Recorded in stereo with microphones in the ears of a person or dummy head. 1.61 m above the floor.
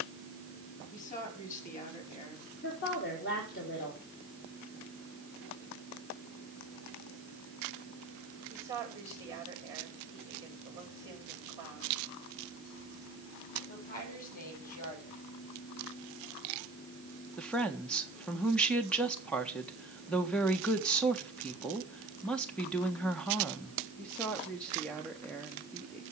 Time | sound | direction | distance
0.9 | a woman speaking | 40° left (ahead or behind) | 5 m
2.6 | a woman speaking | 60° left (ahead or behind) | 3 m
8.5 | a woman speaking | 20° right (ahead or behind) | 6.5 m
13.6 | a woman speaking | 45° left (ahead or behind) | 6.5 m
17.4 | a woman speaking | 5° left (ahead or behind) | 1.4 m
24.0 | a woman speaking | centre (ahead or behind) | 1.1 m